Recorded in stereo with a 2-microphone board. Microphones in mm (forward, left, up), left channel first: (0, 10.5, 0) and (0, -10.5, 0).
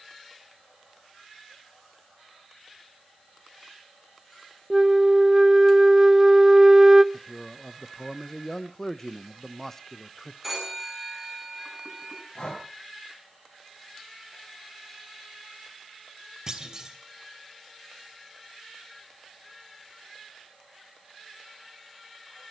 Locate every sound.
4.7 s a flute: 15° right (ahead or behind), 0.6 m
7.1 s a man speaking: 25° left (ahead or behind), 1.0 m
10.4 s a phone ringing: 10° right (ahead or behind), 6.5 m
12.3 s breathing: 70° left (ahead or behind), 9 m
16.5 s a clunk: 30° right (ahead or behind), 2.5 m